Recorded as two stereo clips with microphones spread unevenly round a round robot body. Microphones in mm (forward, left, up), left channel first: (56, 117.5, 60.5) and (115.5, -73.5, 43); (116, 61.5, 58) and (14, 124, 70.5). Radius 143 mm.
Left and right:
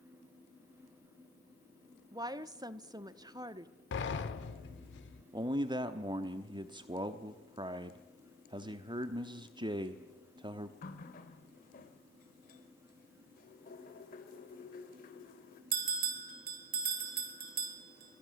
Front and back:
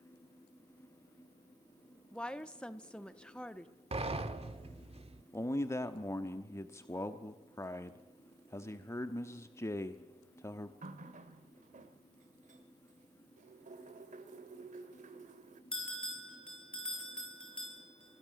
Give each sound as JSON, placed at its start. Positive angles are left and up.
{"t": 2.1, "sound": "a woman speaking", "azimuth_deg": -85, "distance_m": 0.9}
{"t": 3.9, "sound": "a sliding door", "azimuth_deg": 120, "distance_m": 1.5}
{"t": 5.3, "sound": "a man speaking", "azimuth_deg": -50, "distance_m": 1.0}
{"t": 10.8, "sound": "a running tap", "azimuth_deg": 160, "distance_m": 1.4}
{"t": 15.7, "sound": "a bell", "azimuth_deg": -110, "distance_m": 2.5}